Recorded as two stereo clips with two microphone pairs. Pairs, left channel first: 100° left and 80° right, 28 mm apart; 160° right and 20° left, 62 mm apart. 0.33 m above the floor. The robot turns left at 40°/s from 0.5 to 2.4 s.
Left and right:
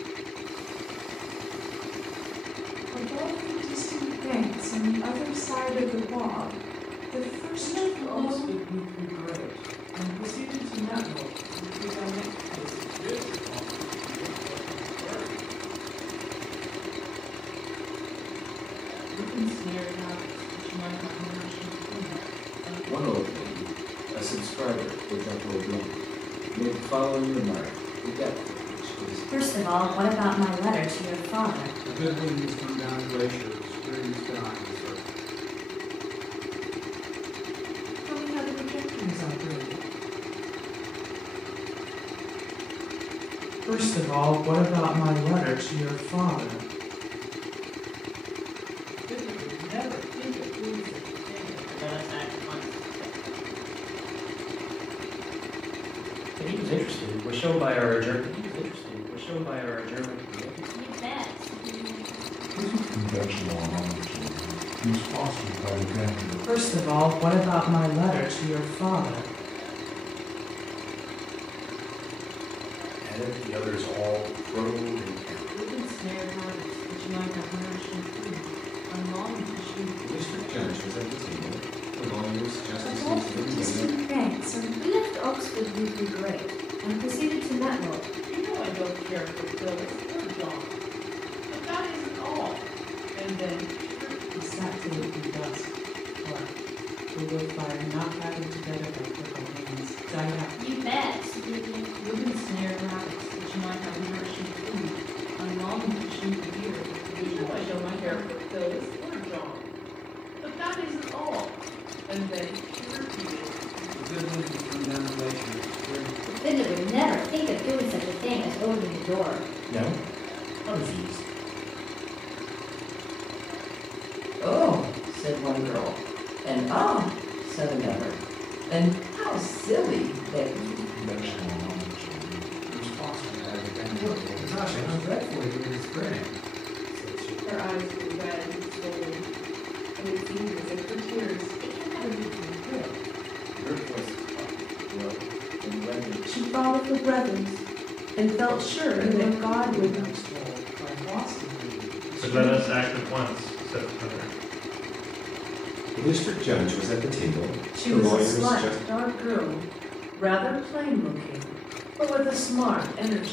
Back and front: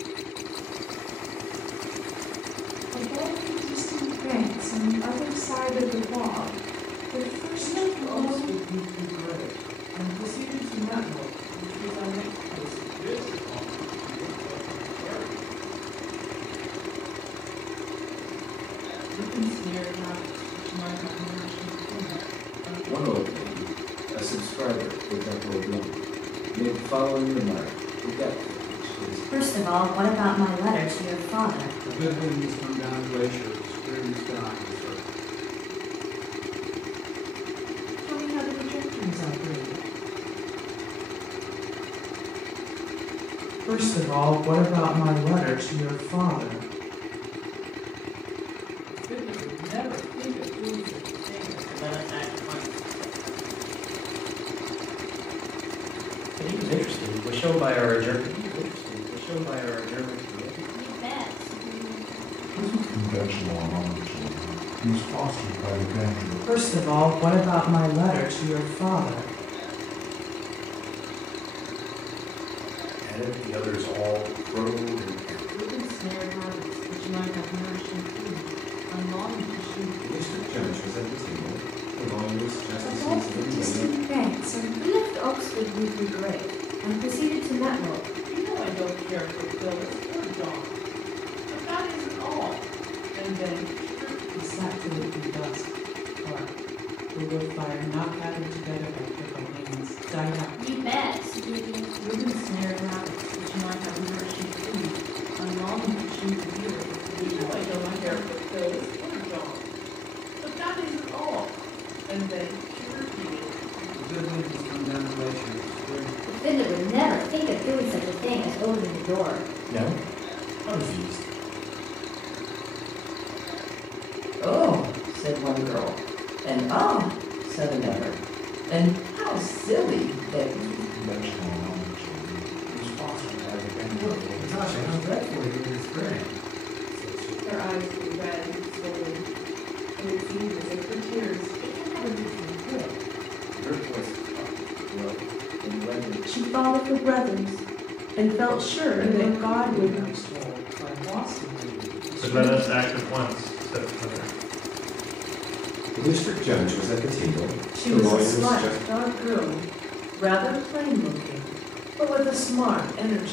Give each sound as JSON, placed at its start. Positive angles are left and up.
{"t": 2.9, "sound": "a woman speaking", "azimuth_deg": 60, "distance_m": 1.6}
{"t": 7.6, "sound": "a woman speaking", "azimuth_deg": 40, "distance_m": 1.8}
{"t": 13.0, "sound": "a man speaking", "azimuth_deg": -100, "distance_m": 1.6}
{"t": 19.1, "sound": "a woman speaking", "azimuth_deg": 175, "distance_m": 1.0}
{"t": 22.9, "sound": "a man speaking", "azimuth_deg": -10, "distance_m": 1.6}
{"t": 29.3, "sound": "a woman speaking", "azimuth_deg": -10, "distance_m": 1.8}
{"t": 31.9, "sound": "a man speaking", "azimuth_deg": -45, "distance_m": 1.1}
{"t": 38.0, "sound": "a woman speaking", "azimuth_deg": -20, "distance_m": 1.1}
{"t": 43.7, "sound": "a woman speaking", "azimuth_deg": 30, "distance_m": 0.8}
{"t": 48.9, "sound": "a woman speaking", "azimuth_deg": 55, "distance_m": 1.7}
{"t": 51.7, "sound": "a man speaking", "azimuth_deg": 5, "distance_m": 1.0}
{"t": 56.4, "sound": "a man speaking", "azimuth_deg": 115, "distance_m": 0.9}
{"t": 58.2, "sound": "a man speaking", "azimuth_deg": 5, "distance_m": 1.6}
{"t": 60.7, "sound": "a woman speaking", "azimuth_deg": -135, "distance_m": 1.1}
{"t": 62.6, "sound": "a man speaking", "azimuth_deg": -140, "distance_m": 1.4}
{"t": 66.5, "sound": "a woman speaking", "azimuth_deg": -125, "distance_m": 1.6}
{"t": 73.0, "sound": "a man speaking", "azimuth_deg": 30, "distance_m": 1.5}
{"t": 75.5, "sound": "a woman speaking", "azimuth_deg": 165, "distance_m": 0.9}
{"t": 80.0, "sound": "a man speaking", "azimuth_deg": 15, "distance_m": 2.0}
{"t": 82.8, "sound": "a woman speaking", "azimuth_deg": 130, "distance_m": 0.9}
{"t": 84.8, "sound": "a woman speaking", "azimuth_deg": 5, "distance_m": 1.1}
{"t": 88.3, "sound": "a woman speaking", "azimuth_deg": -20, "distance_m": 2.0}
{"t": 94.3, "sound": "a woman speaking", "azimuth_deg": -125, "distance_m": 1.1}
{"t": 100.6, "sound": "a woman speaking", "azimuth_deg": -40, "distance_m": 1.8}
{"t": 102.0, "sound": "a woman speaking", "azimuth_deg": 0, "distance_m": 2.0}
{"t": 107.2, "sound": "a woman speaking", "azimuth_deg": 125, "distance_m": 1.4}
{"t": 114.0, "sound": "a man speaking", "azimuth_deg": -145, "distance_m": 1.4}
{"t": 116.3, "sound": "a woman speaking", "azimuth_deg": 25, "distance_m": 1.9}
{"t": 119.7, "sound": "a man speaking", "azimuth_deg": 110, "distance_m": 0.8}
{"t": 124.4, "sound": "a woman speaking", "azimuth_deg": 20, "distance_m": 1.0}
{"t": 130.5, "sound": "a man speaking", "azimuth_deg": 60, "distance_m": 0.9}
{"t": 134.0, "sound": "a man speaking", "azimuth_deg": -10, "distance_m": 1.9}
{"t": 137.4, "sound": "a woman speaking", "azimuth_deg": 80, "distance_m": 1.1}
{"t": 141.6, "sound": "a woman speaking", "azimuth_deg": 40, "distance_m": 1.8}
{"t": 143.5, "sound": "a man speaking", "azimuth_deg": 0, "distance_m": 1.2}
{"t": 146.3, "sound": "a woman speaking", "azimuth_deg": -45, "distance_m": 0.8}
{"t": 149.0, "sound": "a woman speaking", "azimuth_deg": -110, "distance_m": 1.0}
{"t": 152.2, "sound": "a man speaking", "azimuth_deg": -130, "distance_m": 1.5}
{"t": 156.0, "sound": "a man speaking", "azimuth_deg": 50, "distance_m": 1.2}
{"t": 157.8, "sound": "a woman speaking", "azimuth_deg": -70, "distance_m": 1.5}